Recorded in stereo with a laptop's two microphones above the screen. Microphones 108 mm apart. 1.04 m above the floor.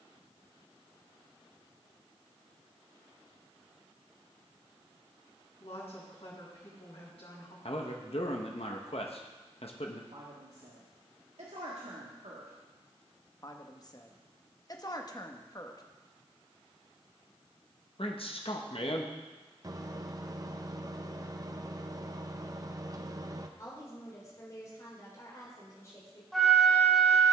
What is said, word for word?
Lots of clever people have done homework. However, Durham, at my request, has put in... Five of them said, it's our turn, Herb. Five of them said, it's our turn, Herb. Great Scott, man. All these motives for Lear's conduct are absent in Shakespeare.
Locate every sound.
5.6 s a woman speaking: 65° left (ahead or behind), 5.5 m
7.7 s a man speaking: 65° left (ahead or behind), 1.1 m
10.1 s a woman speaking: 85° right, 1.9 m
13.4 s a woman speaking: 35° left (ahead or behind), 1.3 m
18.0 s a man speaking: 60° left (ahead or behind), 1.3 m
19.6 s a microwave: 35° right (ahead or behind), 0.6 m
23.6 s a woman speaking: 30° left (ahead or behind), 3.5 m
26.3 s a flute: centre (ahead or behind), 2 m